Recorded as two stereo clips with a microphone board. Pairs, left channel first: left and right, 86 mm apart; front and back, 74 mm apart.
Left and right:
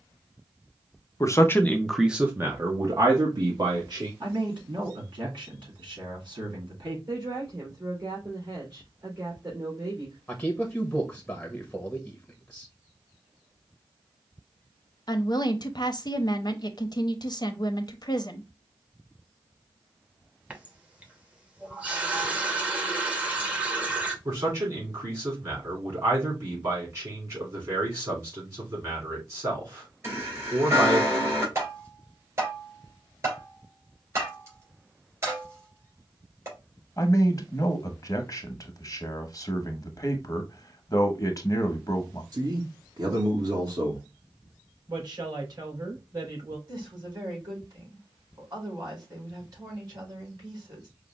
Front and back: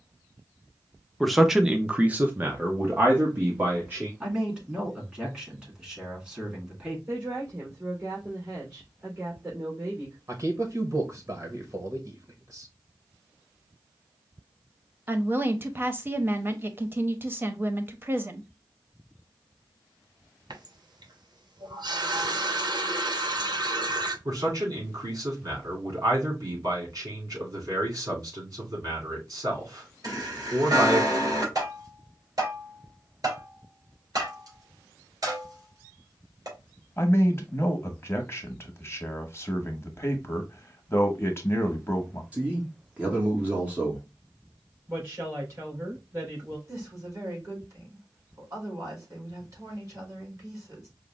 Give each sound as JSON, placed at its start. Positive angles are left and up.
{"t": 1.2, "sound": "a man speaking", "azimuth_deg": 85, "distance_m": 0.7}
{"t": 4.2, "sound": "a man speaking", "azimuth_deg": -105, "distance_m": 2.0}
{"t": 7.1, "sound": "a woman speaking", "azimuth_deg": -125, "distance_m": 2.0}
{"t": 10.3, "sound": "a man speaking", "azimuth_deg": 165, "distance_m": 0.8}
{"t": 15.1, "sound": "a woman speaking", "azimuth_deg": 120, "distance_m": 0.7}
{"t": 20.5, "sound": "a running tap", "azimuth_deg": -165, "distance_m": 0.8}
{"t": 24.2, "sound": "a man speaking", "azimuth_deg": -140, "distance_m": 2.5}
{"t": 30.0, "sound": "a chime", "azimuth_deg": -145, "distance_m": 2.5}
{"t": 31.6, "sound": "tapping", "azimuth_deg": -145, "distance_m": 2.5}
{"t": 37.0, "sound": "a man speaking", "azimuth_deg": 50, "distance_m": 0.9}
{"t": 42.3, "sound": "a man speaking", "azimuth_deg": -115, "distance_m": 1.4}
{"t": 44.9, "sound": "a woman speaking", "azimuth_deg": -130, "distance_m": 3.0}
{"t": 46.7, "sound": "a woman speaking", "azimuth_deg": -135, "distance_m": 3.5}